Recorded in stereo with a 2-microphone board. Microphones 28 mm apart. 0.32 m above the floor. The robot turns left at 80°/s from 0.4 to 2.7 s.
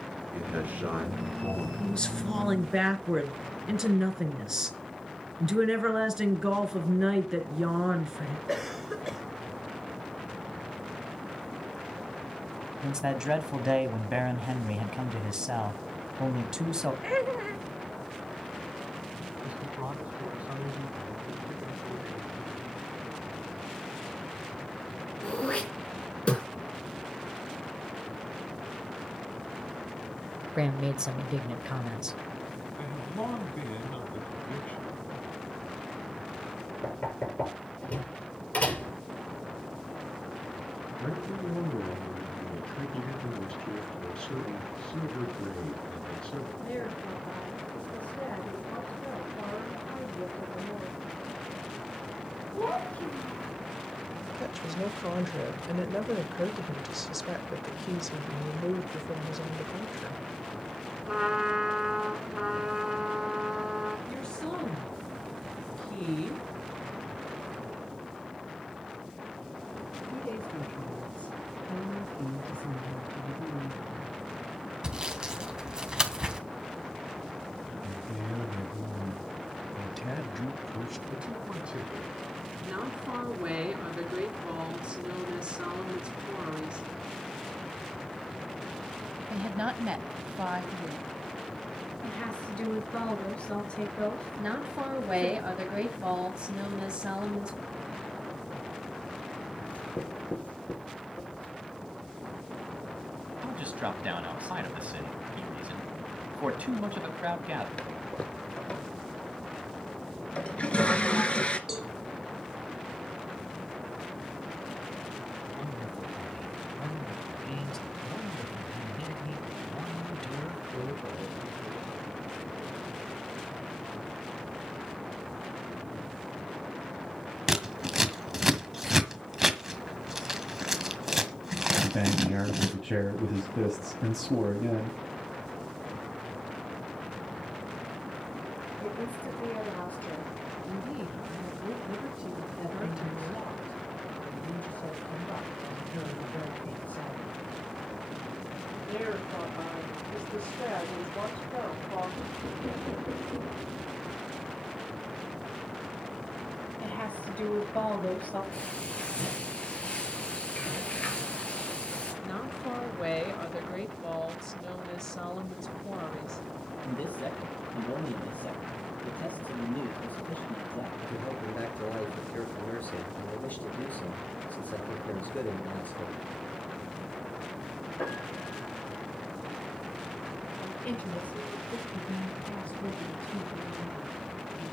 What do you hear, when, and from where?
0.3 s a man speaking: 75° right, 4 m; by 1.7 s straight behind, 4 m
1.8 s a woman speaking: 55° left, 4 m; by 8.4 s 20° right, 4 m
8.5 s a cough: 10° right (ahead or behind), 1.1 m
12.8 s a man speaking: 25° right (ahead or behind), 1.7 m
17.0 s laughter: 20° right (ahead or behind), 1.0 m
19.4 s a man speaking: 60° right (ahead or behind), 3 m
25.2 s throat clearing: 45° left (ahead or behind), 4 m
30.6 s a man speaking: 30° right (ahead or behind), 0.9 m
32.8 s a man speaking: 65° left (ahead or behind), 3.5 m
36.8 s knocking: 55° left (ahead or behind), 7 m
41.0 s a man speaking: 35° left (ahead or behind), 5 m
46.6 s a woman speaking: 65° left (ahead or behind), 5 m
52.5 s a child speaking: 50° left (ahead or behind), 7.5 m
54.3 s a woman speaking: 10° right (ahead or behind), 1.3 m
61.1 s a trumpet: 20° right (ahead or behind), 3.5 m
64.1 s a woman speaking: 30° left (ahead or behind), 5 m
70.1 s a woman speaking: 55° left (ahead or behind), 7.5 m
74.8 s sawing: 25° right (ahead or behind), 3 m
77.8 s a man speaking: centre (ahead or behind), 2 m
81.1 s a man speaking: 40° right (ahead or behind), 2.5 m
82.7 s a woman speaking: 35° right (ahead or behind), 4 m
89.3 s a woman speaking: 45° right (ahead or behind), 1.5 m
92.0 s a woman speaking: 40° left (ahead or behind), 5 m
94.4 s a woman speaking: 30° right (ahead or behind), 2 m
99.6 s writing: 70° left (ahead or behind), 6.5 m
103.4 s a man speaking: 55° right (ahead or behind), 2.5 m
107.8 s a toilet flushing: 45° left (ahead or behind), 1.7 m
111.7 s a cowbell: 20° right (ahead or behind), 3 m
115.5 s a man speaking: 20° left (ahead or behind), 1.6 m
120.7 s a man speaking: 10° left (ahead or behind), 4.5 m
127.5 s scissors: 15° right (ahead or behind), 1.9 m
131.8 s a man speaking: centre (ahead or behind), 2.5 m
138.8 s a woman speaking: 80° left, 5 m
140.7 s a woman speaking: 30° right (ahead or behind), 3.5 m
142.6 s a woman speaking: 70° left (ahead or behind), 7 m
148.8 s a woman speaking: 50° left (ahead or behind), 8 m
152.2 s knocking: 25° left (ahead or behind), 4.5 m
156.8 s a woman speaking: 60° left (ahead or behind), 8 m
158.5 s frying: 55° left (ahead or behind), 5.5 m
162.2 s a woman speaking: 20° left (ahead or behind), 1.3 m
166.8 s a man speaking: 80° left, 6.5 m
171.0 s a man speaking: 75° left (ahead or behind), 6 m
178.0 s a piano: 85° left, 6 m
180.6 s a woman speaking: 80° left, 7 m
181.9 s a woman speaking: 55° left (ahead or behind), 8 m